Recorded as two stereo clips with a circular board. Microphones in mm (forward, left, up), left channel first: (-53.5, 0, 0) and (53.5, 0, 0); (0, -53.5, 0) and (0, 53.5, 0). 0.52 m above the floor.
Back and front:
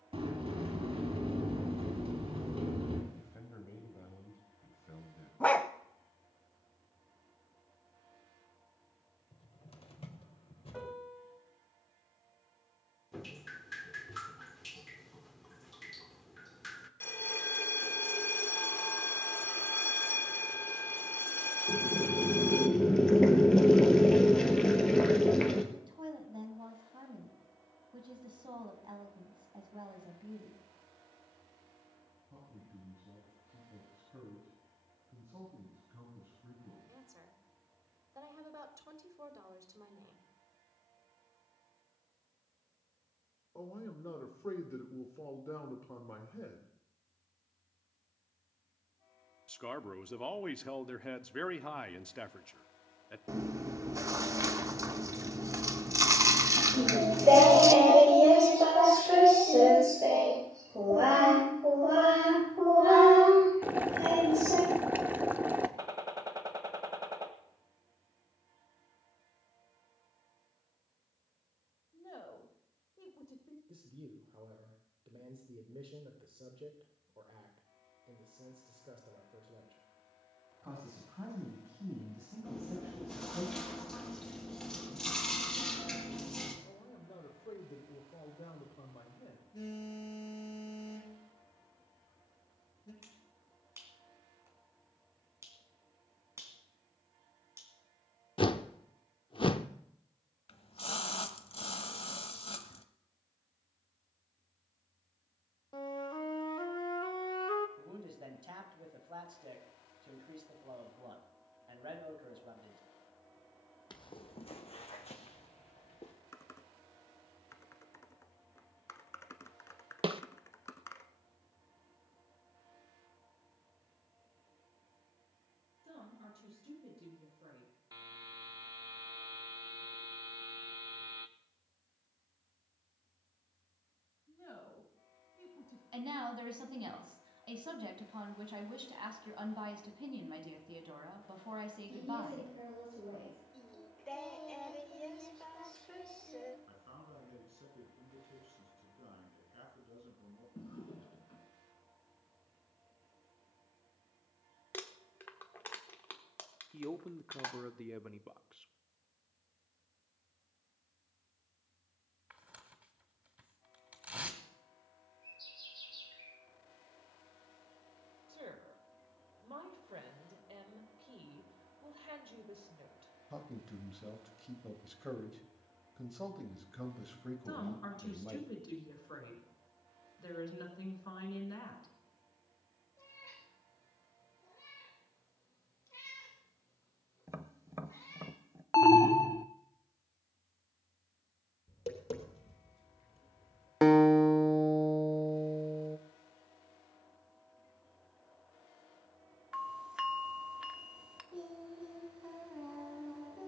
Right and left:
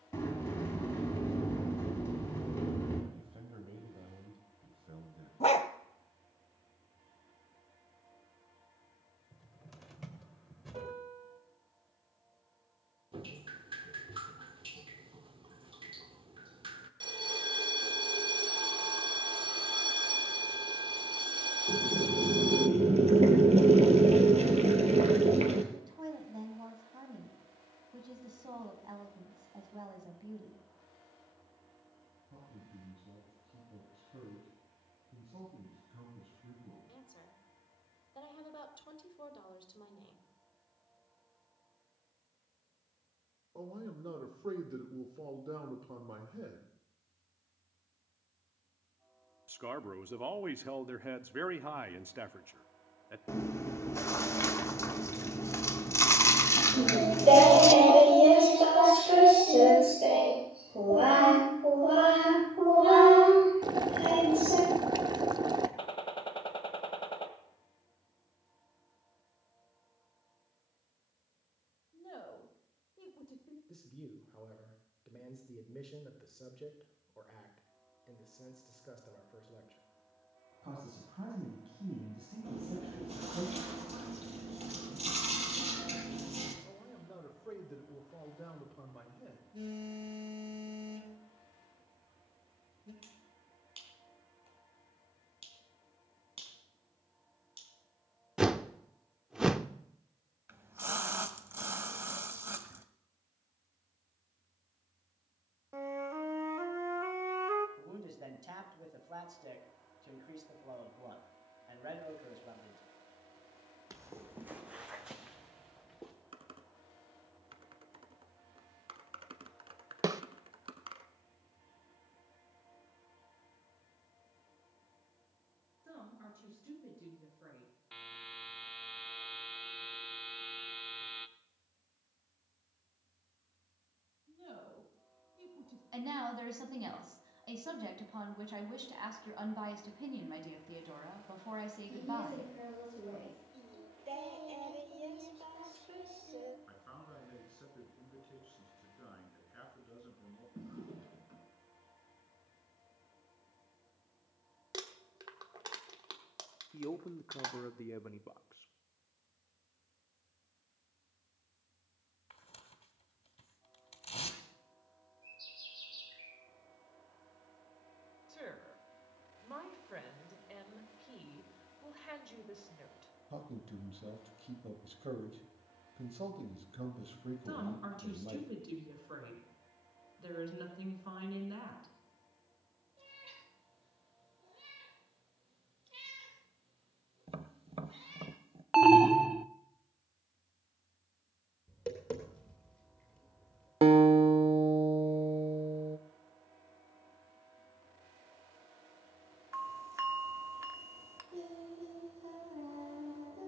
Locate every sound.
0.1 s a sliding door: 25° right, 3 m
3.1 s a man speaking: 120° left, 2.5 m
5.4 s a dog barking: 105° right, 0.8 m
9.3 s a cupboard door: straight behind, 2 m
10.7 s a piano: 85° left, 4 m
13.1 s dripping: 90° left, 1.0 m
17.0 s a bell: 115° left, 0.8 m
21.7 s boiling: 95° left, 2 m
25.7 s a woman speaking: 40° left, 3 m
32.3 s a man speaking: 60° left, 5 m
36.9 s a woman speaking: 55° right, 1.9 m
43.5 s a man speaking: 120° left, 1.7 m
49.5 s a man speaking: 115° left, 0.6 m
53.3 s chewing: 40° right, 0.7 m
56.7 s singing: 60° left, 6 m
63.6 s boiling: 65° left, 0.7 m
65.8 s a gunshot: 55° right, 1.4 m
71.9 s a woman speaking: 135° right, 2 m
73.7 s a man speaking: 5° right, 1.9 m
80.6 s a man speaking: 60° left, 4 m
82.5 s chewing: 95° left, 4.5 m
86.6 s a man speaking: 175° right, 2 m
89.5 s a phone buzzing: 130° left, 4.5 m
93.0 s a finger snap: 65° left, 3 m
98.4 s a whoosh: 170° left, 0.6 m
100.5 s a splash: 155° left, 1.0 m
105.7 s a flute: 150° left, 1.1 m
107.8 s a man speaking: 40° left, 3 m
113.9 s footsteps: 145° left, 1.1 m; by 116.1 s straight behind, 3 m
116.3 s typing on a keyboard: 120° left, 1.1 m
120.0 s a snare drum: 35° left, 0.5 m
125.8 s a woman speaking: 20° left, 9.5 m
127.9 s a buzzer: 5° right, 0.7 m
134.3 s a woman speaking: 115° left, 5.5 m
135.9 s a woman speaking: 40° left, 3 m
141.9 s a woman speaking: 30° left, 8 m
143.5 s singing: 100° left, 1.0 m
146.7 s a man speaking: 10° right, 8 m
150.6 s a drawer: 140° left, 3.5 m
154.7 s crumpling: 115° left, 1.2 m
156.7 s a man speaking: 75° right, 0.7 m
162.3 s tearing paper: 75° right, 1.7 m
165.2 s a bird: 40° left, 7.5 m
168.3 s a woman speaking: 5° left, 2.5 m
173.3 s a man speaking: 90° left, 2.5 m
177.4 s a woman speaking: 130° left, 5 m
183.0 s a cat meowing: 120° left, 3.5 m
187.3 s tapping: 60° left, 0.8 m
188.7 s an alarm: 170° left, 0.6 m
191.7 s tapping: 170° right, 3 m
193.8 s a guitar: 90° left, 0.8 m
199.5 s a doorbell: 70° left, 1.2 m
201.3 s singing: 80° left, 3.5 m